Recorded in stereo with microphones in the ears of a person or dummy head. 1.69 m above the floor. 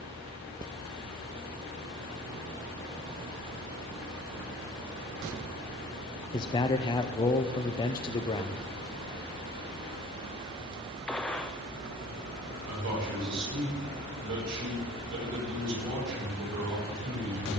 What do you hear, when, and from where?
6.3 s a man speaking: 25° left (ahead or behind), 0.6 m
11.1 s a gunshot: 10° left (ahead or behind), 0.5 m
12.7 s a man speaking: 70° right (ahead or behind), 7 m